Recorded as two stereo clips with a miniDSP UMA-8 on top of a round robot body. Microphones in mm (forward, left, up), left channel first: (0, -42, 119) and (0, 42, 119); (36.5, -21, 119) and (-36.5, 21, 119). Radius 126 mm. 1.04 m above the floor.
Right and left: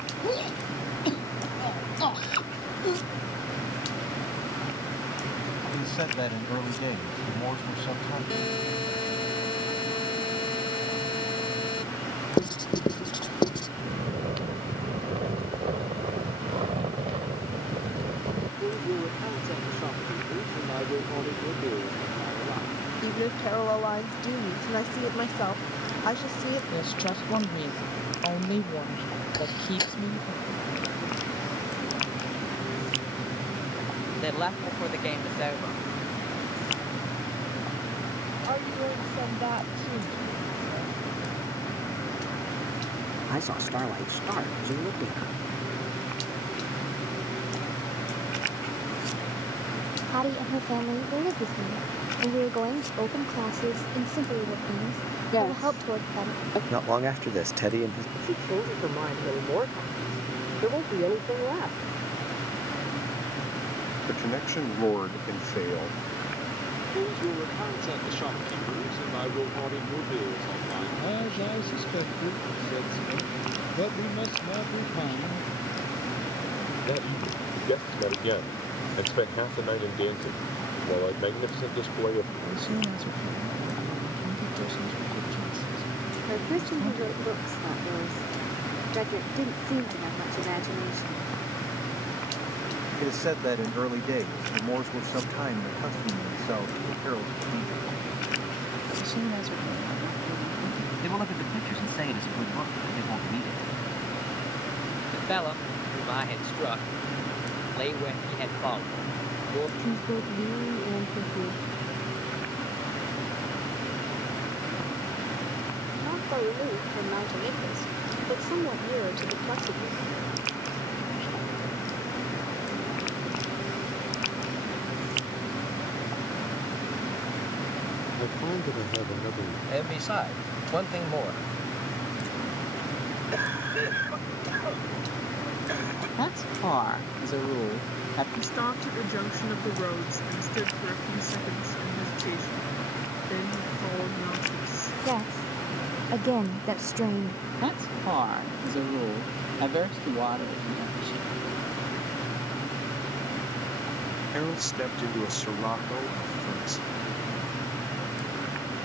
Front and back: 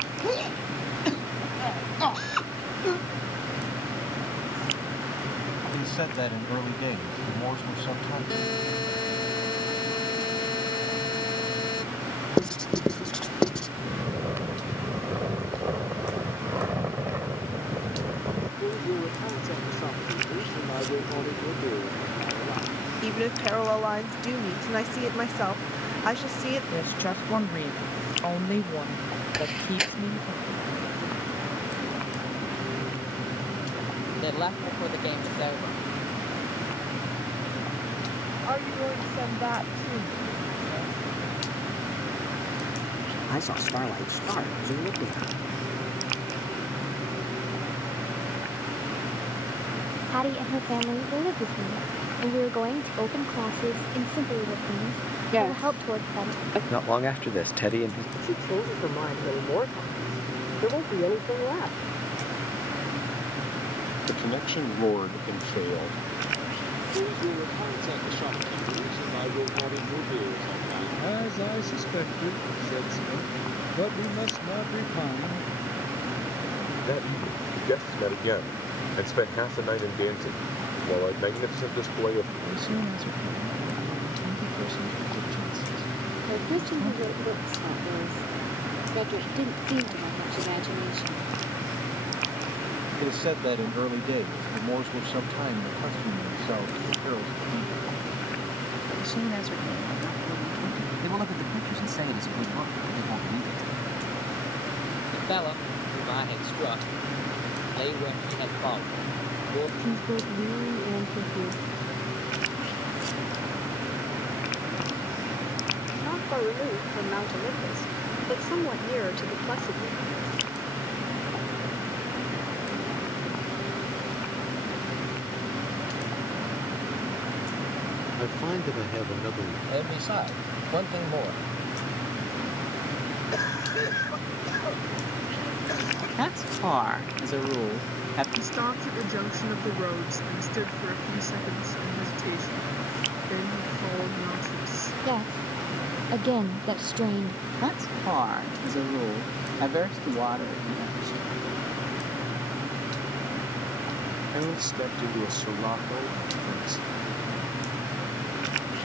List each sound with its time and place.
0.2 s a shout: 110° right; by 3.1 s 105° right
2.1 s a drill: 115° right
5.7 s a man speaking: 60° right
8.3 s a buzzer: 70° right
12.4 s writing: 110° right
13.8 s snoring: 85° left
18.6 s a man speaking: 25° left
23.0 s a woman speaking: 125° right
26.7 s a woman speaking: 100° right
29.3 s a door slam: 130° right
34.2 s a woman speaking: 15° right
38.5 s a woman speaking: 85° left
43.3 s a man speaking: 30° left
50.1 s a woman speaking: 80° left
55.3 s a woman speaking: 135° right
56.7 s a man speaking: 40° left
58.1 s a woman speaking: 30° left
64.1 s a man speaking: 35° right
66.9 s a man speaking: 170° left
71.0 s a man speaking: 80° right
76.8 s a man speaking: 80° right
82.4 s a man speaking: 115° left
86.3 s a woman speaking: 150° left
93.0 s a man speaking: 140° left
98.9 s a man speaking: 50° left
101.0 s a man speaking: 165° right
105.1 s a man speaking: 15° right
109.8 s a woman speaking: 150° right
116.0 s a woman speaking: 50° left
128.2 s a man speaking: 125° right
129.7 s a man speaking: 175° left
133.3 s a cough: 25° left
136.2 s a man speaking: 125° right
138.3 s a woman speaking: 155° right
145.1 s a woman speaking: 140° left
147.6 s a man speaking: 105° left
154.3 s a man speaking: 175° left